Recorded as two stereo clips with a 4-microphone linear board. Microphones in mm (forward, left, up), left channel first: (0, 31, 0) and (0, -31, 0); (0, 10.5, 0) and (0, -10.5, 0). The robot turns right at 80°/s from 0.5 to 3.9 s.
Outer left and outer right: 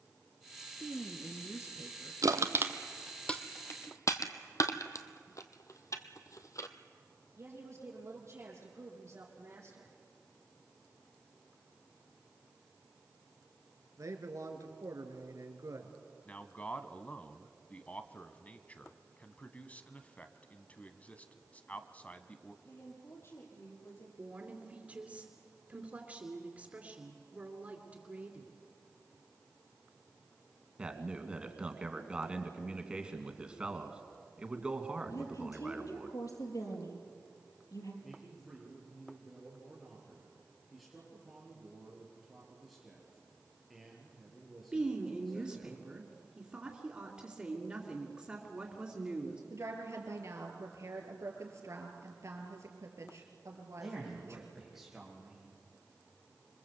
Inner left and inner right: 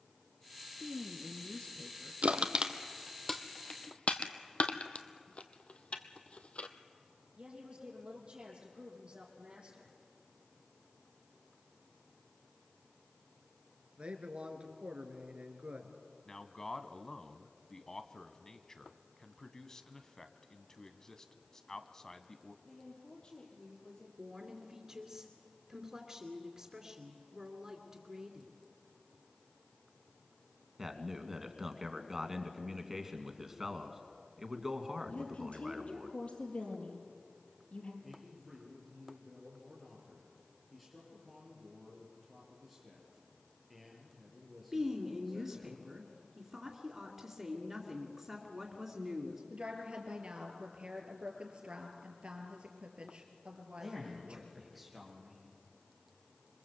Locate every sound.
0.8 s a woman speaking: 10° right, 2.5 m; by 2.1 s 100° left, 2.5 m
2.2 s crushing: 70° right (ahead or behind), 1.3 m; by 6.7 s 65° left (ahead or behind), 1.3 m
7.4 s a woman speaking: 45° right (ahead or behind), 6 m
14.0 s a man speaking: 60° right (ahead or behind), 3 m
16.2 s a man speaking: 25° left (ahead or behind), 1.4 m
22.6 s a woman speaking: 45° left (ahead or behind), 6.5 m
24.2 s a woman speaking: 25° right (ahead or behind), 3 m
30.8 s a man speaking: 15° right (ahead or behind), 2.5 m
35.1 s a woman speaking: 75° left (ahead or behind), 5 m
38.0 s a man speaking: centre (ahead or behind), 5.5 m
44.7 s a woman speaking: 20° right (ahead or behind), 2.5 m
49.5 s a woman speaking: 55° right (ahead or behind), 4 m
53.8 s a man speaking: 5° right (ahead or behind), 8 m